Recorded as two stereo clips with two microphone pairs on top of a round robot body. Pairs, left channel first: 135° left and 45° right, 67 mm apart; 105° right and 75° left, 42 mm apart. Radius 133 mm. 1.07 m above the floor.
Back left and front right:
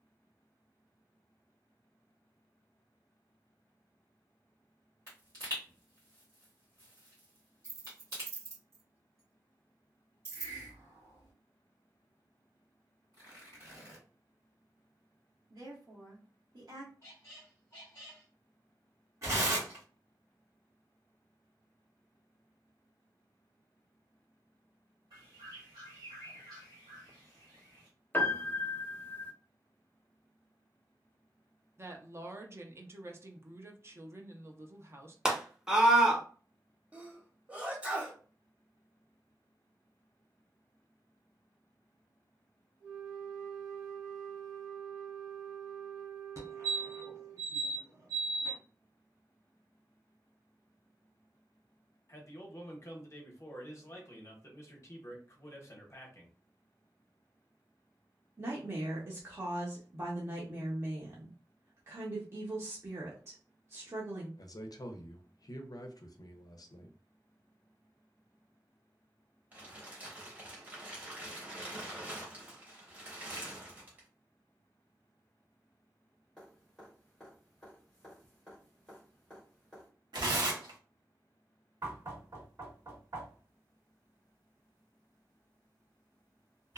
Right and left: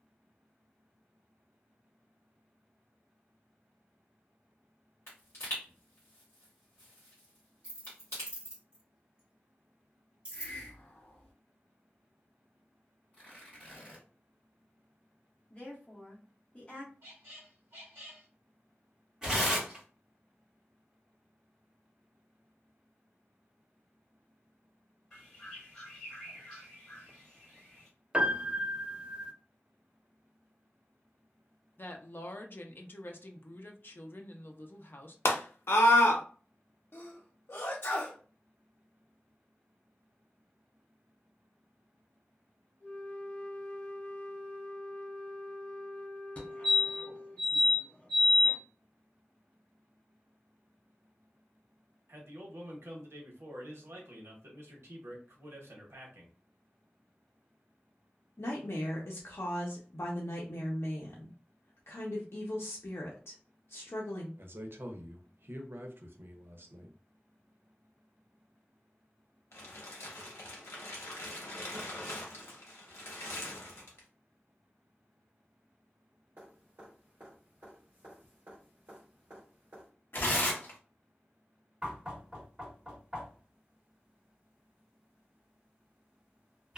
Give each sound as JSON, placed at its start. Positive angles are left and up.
{"t": 5.1, "sound": "a pop", "azimuth_deg": -70, "distance_m": 1.0}
{"t": 7.6, "sound": "keys jangling", "azimuth_deg": 10, "distance_m": 1.5}
{"t": 10.3, "sound": "a hiss", "azimuth_deg": -50, "distance_m": 1.9}
{"t": 13.1, "sound": "tearing paper", "azimuth_deg": -45, "distance_m": 1.9}
{"t": 15.5, "sound": "a woman speaking", "azimuth_deg": -50, "distance_m": 1.0}
{"t": 17.0, "sound": "a squeak", "azimuth_deg": 80, "distance_m": 0.7}
{"t": 19.2, "sound": "tearing paper", "azimuth_deg": 0, "distance_m": 1.1}
{"t": 25.1, "sound": "a bird", "azimuth_deg": -25, "distance_m": 1.4}
{"t": 28.1, "sound": "a piano", "azimuth_deg": 130, "distance_m": 0.7}
{"t": 31.8, "sound": "a woman speaking", "azimuth_deg": -95, "distance_m": 0.5}
{"t": 35.2, "sound": "a scream", "azimuth_deg": -125, "distance_m": 0.6}
{"t": 36.9, "sound": "a sneeze", "azimuth_deg": -120, "distance_m": 0.8}
{"t": 42.8, "sound": "a flute", "azimuth_deg": -40, "distance_m": 1.4}
{"t": 46.4, "sound": "a fire alarm", "azimuth_deg": -75, "distance_m": 1.3}
{"t": 52.1, "sound": "a man speaking", "azimuth_deg": 90, "distance_m": 0.8}
{"t": 58.4, "sound": "a woman speaking", "azimuth_deg": -100, "distance_m": 0.6}
{"t": 64.4, "sound": "a man speaking", "azimuth_deg": 110, "distance_m": 0.5}
{"t": 69.5, "sound": "crumpling", "azimuth_deg": -115, "distance_m": 0.7}
{"t": 76.4, "sound": "dripping", "azimuth_deg": 45, "distance_m": 1.0}
{"t": 80.1, "sound": "tearing paper", "azimuth_deg": -65, "distance_m": 0.7}
{"t": 81.8, "sound": "knocking", "azimuth_deg": 0, "distance_m": 1.8}